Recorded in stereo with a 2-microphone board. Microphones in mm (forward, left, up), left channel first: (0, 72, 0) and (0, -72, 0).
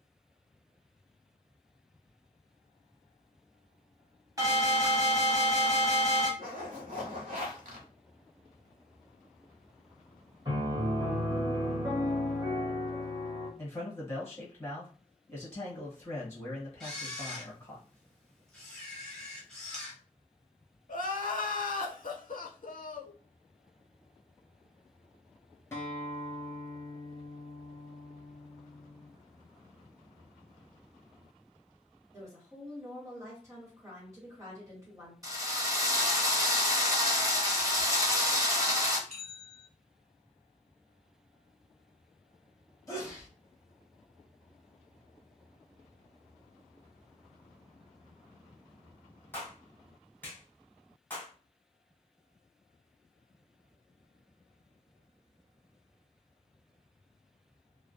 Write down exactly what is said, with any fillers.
In front of the bell-shaped mouth is a tangle of threads wherein the passers-by are caught. There was a whole normal lifetime of crime to be crowded into one.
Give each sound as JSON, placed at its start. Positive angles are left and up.
{"t": 4.4, "sound": "an alarm", "side_deg": -25, "distance_m": 1.4}
{"t": 6.4, "sound": "a zipper", "side_deg": -75, "distance_m": 1.0}
{"t": 10.4, "sound": "a piano", "side_deg": -25, "distance_m": 1.1}
{"t": 13.6, "sound": "a man speaking", "side_deg": 20, "distance_m": 1.1}
{"t": 16.8, "sound": "a camera shutter", "side_deg": 5, "distance_m": 1.1}
{"t": 20.9, "sound": "crying", "side_deg": 75, "distance_m": 0.5}
{"t": 25.7, "sound": "a guitar", "side_deg": 20, "distance_m": 0.7}
{"t": 32.1, "sound": "a woman speaking", "side_deg": -25, "distance_m": 1.4}
{"t": 35.2, "sound": "a drill", "side_deg": -25, "distance_m": 0.6}
{"t": 39.1, "sound": "a bell", "side_deg": -50, "distance_m": 1.0}
{"t": 42.9, "sound": "a sneeze", "side_deg": 25, "distance_m": 1.0}
{"t": 49.3, "sound": "a clap", "side_deg": 15, "distance_m": 1.4}